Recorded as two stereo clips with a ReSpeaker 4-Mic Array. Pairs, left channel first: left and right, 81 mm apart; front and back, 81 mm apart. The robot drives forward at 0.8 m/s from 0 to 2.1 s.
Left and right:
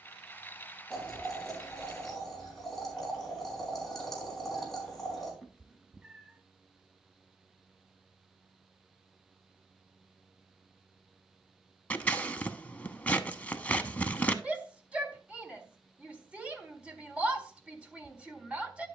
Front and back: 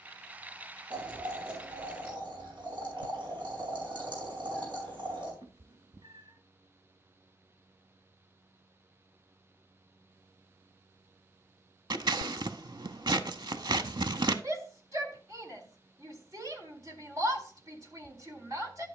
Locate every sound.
0.9 s boiling: 175° left, 3.5 m; by 5.3 s straight behind, 4.5 m
5.4 s a cat meowing: 165° right, 0.9 m
11.9 s scissors: 160° left, 0.6 m
14.4 s a shout: 160° right, 1.7 m